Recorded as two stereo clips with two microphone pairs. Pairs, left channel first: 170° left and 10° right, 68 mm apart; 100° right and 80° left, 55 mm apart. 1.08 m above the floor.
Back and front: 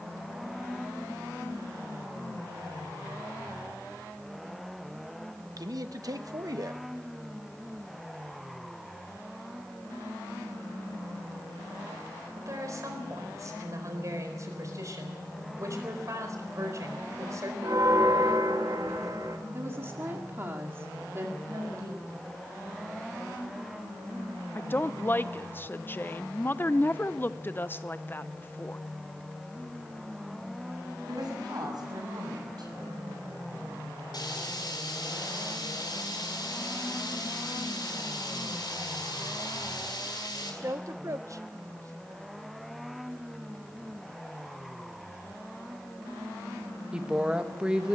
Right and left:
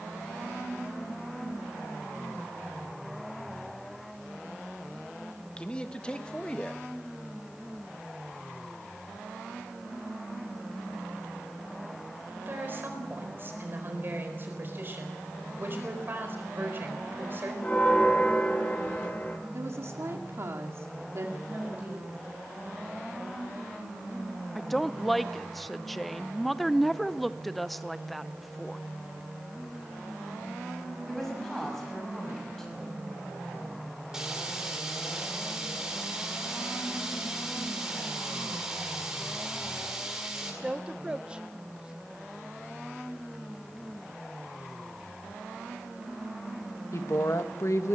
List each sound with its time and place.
5.6 s a man speaking: 30° right, 1.1 m
12.4 s a woman speaking: 30° left, 4 m
17.6 s a bell: 40° right, 3 m
19.5 s a woman speaking: 45° left, 2 m
21.4 s a woman speaking: 20° left, 9 m
24.6 s a woman speaking: 170° left, 0.7 m
31.1 s a woman speaking: 20° right, 6 m
34.1 s frying: 155° left, 6 m
40.6 s a woman speaking: 10° left, 0.7 m
46.9 s a woman speaking: 85° right, 1.5 m